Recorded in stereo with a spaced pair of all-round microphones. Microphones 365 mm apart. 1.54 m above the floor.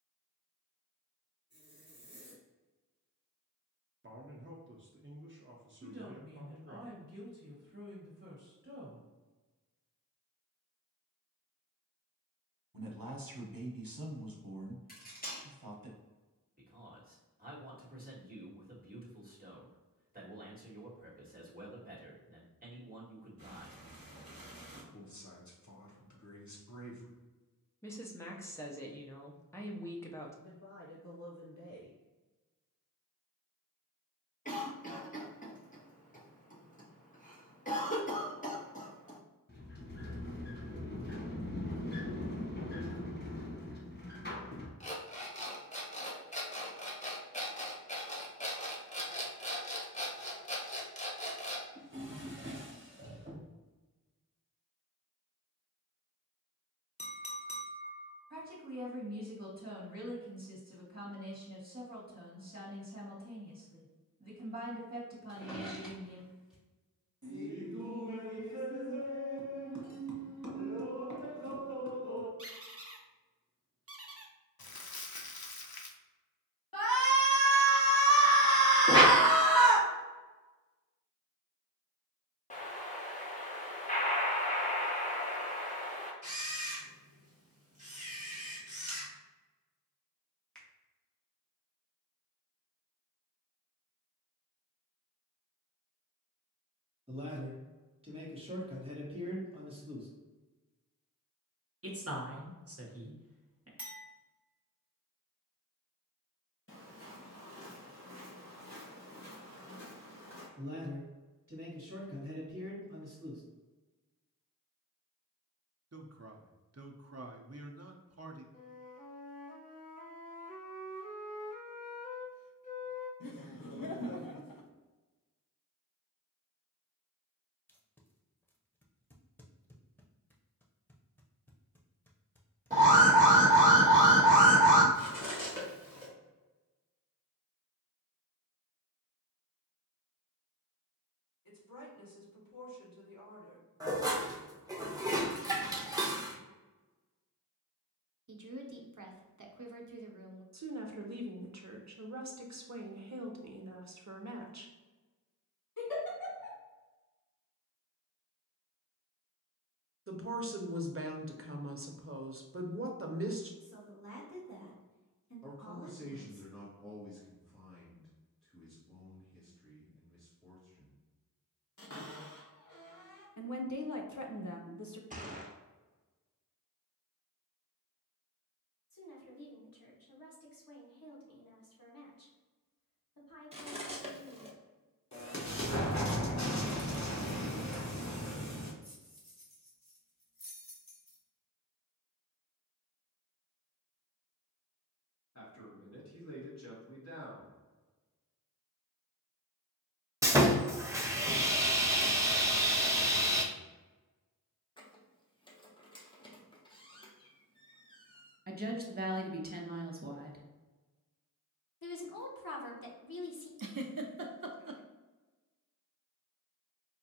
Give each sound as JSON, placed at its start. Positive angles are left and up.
{"t": 1.5, "sound": "a zipper", "side_deg": 30, "distance_m": 1.5}
{"t": 4.0, "sound": "a man speaking", "side_deg": -35, "distance_m": 0.5}
{"t": 5.8, "sound": "a woman speaking", "side_deg": -30, "distance_m": 1.5}
{"t": 12.7, "sound": "a man speaking", "side_deg": -75, "distance_m": 0.9}
{"t": 14.9, "sound": "cutlery clinking", "side_deg": 25, "distance_m": 1.0}
{"t": 16.6, "sound": "a man speaking", "side_deg": -25, "distance_m": 1.3}
{"t": 23.4, "sound": "breathing", "side_deg": -75, "distance_m": 0.9}
{"t": 24.9, "sound": "a man speaking", "side_deg": 55, "distance_m": 1.1}
{"t": 27.8, "sound": "a woman speaking", "side_deg": 10, "distance_m": 0.6}
{"t": 30.4, "sound": "a woman speaking", "side_deg": 50, "distance_m": 0.6}
{"t": 34.5, "sound": "a cough", "side_deg": 20, "distance_m": 1.1}
{"t": 39.5, "sound": "a sliding door", "side_deg": 30, "distance_m": 0.8}
{"t": 44.8, "sound": "an alarm clock", "side_deg": 20, "distance_m": 0.7}
{"t": 51.8, "sound": "a drawer", "side_deg": -35, "distance_m": 1.2}
{"t": 57.0, "sound": "a clink", "side_deg": 20, "distance_m": 0.6}
{"t": 58.3, "sound": "a woman speaking", "side_deg": -30, "distance_m": 1.6}
{"t": 65.3, "sound": "a drawer", "side_deg": 0, "distance_m": 1.6}
{"t": 67.2, "sound": "laughter", "side_deg": -55, "distance_m": 1.2}
{"t": 72.4, "sound": "a squeak", "side_deg": -40, "distance_m": 0.5}
{"t": 74.6, "sound": "crumpling", "side_deg": 85, "distance_m": 0.6}
{"t": 76.7, "sound": "a shout", "side_deg": 75, "distance_m": 0.8}
{"t": 78.9, "sound": "a whoosh", "side_deg": -15, "distance_m": 0.9}
{"t": 82.5, "sound": "an explosion", "side_deg": 20, "distance_m": 0.8}
{"t": 86.2, "sound": "a camera shutter", "side_deg": -25, "distance_m": 1.9}
{"t": 90.5, "sound": "a finger snap", "side_deg": 0, "distance_m": 0.9}
{"t": 97.1, "sound": "a man speaking", "side_deg": -15, "distance_m": 1.1}
{"t": 101.8, "sound": "a man speaking", "side_deg": -40, "distance_m": 1.0}
{"t": 103.8, "sound": "a clink", "side_deg": -5, "distance_m": 1.3}
{"t": 106.7, "sound": "footsteps", "side_deg": 35, "distance_m": 1.9}
{"t": 110.6, "sound": "a man speaking", "side_deg": -40, "distance_m": 1.3}
{"t": 115.9, "sound": "a man speaking", "side_deg": -45, "distance_m": 0.5}
{"t": 118.5, "sound": "a flute", "side_deg": 25, "distance_m": 0.5}
{"t": 123.2, "sound": "laughter", "side_deg": 70, "distance_m": 0.6}
{"t": 127.7, "sound": "tape being pulled", "side_deg": 5, "distance_m": 0.5}
{"t": 132.7, "sound": "an alarm", "side_deg": -20, "distance_m": 1.4}
{"t": 134.9, "sound": "cutlery clinking", "side_deg": 55, "distance_m": 1.4}
{"t": 141.4, "sound": "a woman speaking", "side_deg": 70, "distance_m": 1.5}
{"t": 143.8, "sound": "dishes clattering", "side_deg": -10, "distance_m": 0.5}
{"t": 148.3, "sound": "a woman speaking", "side_deg": -55, "distance_m": 0.7}
{"t": 150.5, "sound": "a woman speaking", "side_deg": -50, "distance_m": 0.6}
{"t": 155.8, "sound": "a giggle", "side_deg": 75, "distance_m": 1.1}
{"t": 160.1, "sound": "a woman speaking", "side_deg": -40, "distance_m": 0.6}
{"t": 163.6, "sound": "a woman speaking", "side_deg": 50, "distance_m": 1.6}
{"t": 165.4, "sound": "a man speaking", "side_deg": 0, "distance_m": 1.2}
{"t": 171.8, "sound": "a cupboard door", "side_deg": 55, "distance_m": 1.6}
{"t": 173.4, "sound": "a woman speaking", "side_deg": 55, "distance_m": 0.6}
{"t": 175.1, "sound": "a gunshot", "side_deg": -25, "distance_m": 0.5}
{"t": 178.9, "sound": "a woman speaking", "side_deg": 70, "distance_m": 1.3}
{"t": 183.5, "sound": "cutlery clinking", "side_deg": -20, "distance_m": 0.6}
{"t": 185.1, "sound": "an explosion", "side_deg": 50, "distance_m": 0.9}
{"t": 188.8, "sound": "keys jangling", "side_deg": 40, "distance_m": 1.1}
{"t": 195.3, "sound": "a man speaking", "side_deg": 50, "distance_m": 1.6}
{"t": 200.2, "sound": "sawing", "side_deg": -10, "distance_m": 0.5}
{"t": 204.8, "sound": "a squeak", "side_deg": 15, "distance_m": 0.6}
{"t": 208.5, "sound": "a woman speaking", "side_deg": -25, "distance_m": 0.7}
{"t": 211.8, "sound": "a woman speaking", "side_deg": 80, "distance_m": 0.7}
{"t": 213.6, "sound": "a giggle", "side_deg": -65, "distance_m": 0.5}